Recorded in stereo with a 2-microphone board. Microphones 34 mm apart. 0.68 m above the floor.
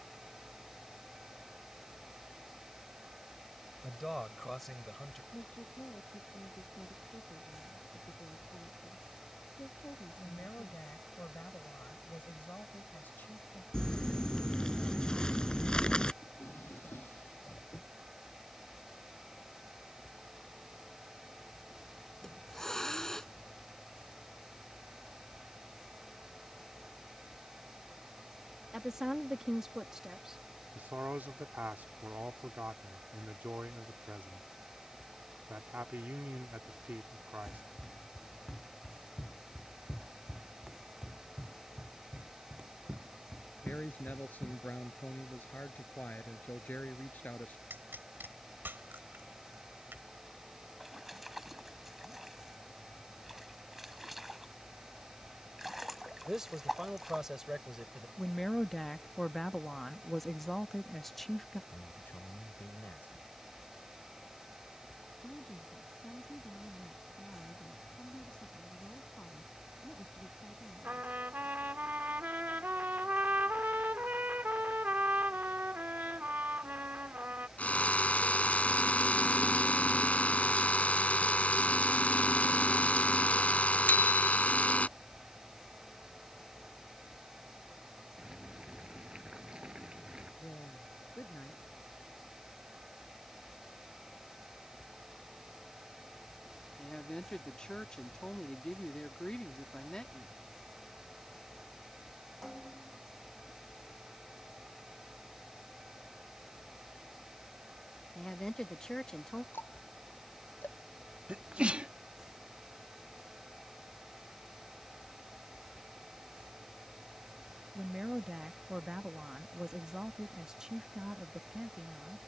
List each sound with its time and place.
3.8 s a man speaking: 5° left (ahead or behind)
5.3 s a woman speaking: 60° left (ahead or behind)
10.2 s a woman speaking: 60° left (ahead or behind)
13.7 s crumpling: 25° left (ahead or behind)
16.2 s a drawer: 80° left
22.1 s a hiss: 15° left (ahead or behind)
28.7 s a woman speaking: 15° right (ahead or behind)
30.8 s a man speaking: 60° right (ahead or behind)
37.5 s running footsteps: 30° left (ahead or behind); by 44.6 s 50° right (ahead or behind)
43.6 s a man speaking: 50° left (ahead or behind)
47.7 s a pop: 80° right
50.8 s a splash: 5° right (ahead or behind)
56.3 s a man speaking: 15° right (ahead or behind)
58.2 s a woman speaking: 5° left (ahead or behind)
61.7 s a man speaking: 70° left (ahead or behind)
65.2 s a woman speaking: 25° left (ahead or behind)
70.8 s a trumpet: 60° right (ahead or behind)
77.6 s a drill: 45° left (ahead or behind)
83.9 s a bicycle bell: 55° left (ahead or behind)
88.2 s boiling: 25° right (ahead or behind)
90.4 s a woman speaking: 60° left (ahead or behind)
96.8 s a woman speaking: 20° left (ahead or behind)
102.4 s a snare drum: 5° left (ahead or behind)
108.2 s a woman speaking: 20° left (ahead or behind)
109.5 s ticking: 75° left (ahead or behind)
111.3 s a sneeze: 35° right (ahead or behind)
117.8 s a woman speaking: 20° right (ahead or behind)